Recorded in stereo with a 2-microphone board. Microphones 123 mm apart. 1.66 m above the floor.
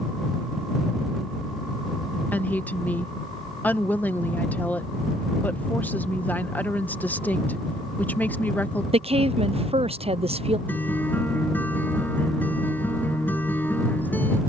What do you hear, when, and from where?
2.3 s a woman speaking: 15° left (ahead or behind)
8.9 s a woman speaking: 55° right (ahead or behind)
10.7 s a guitar: 15° left (ahead or behind)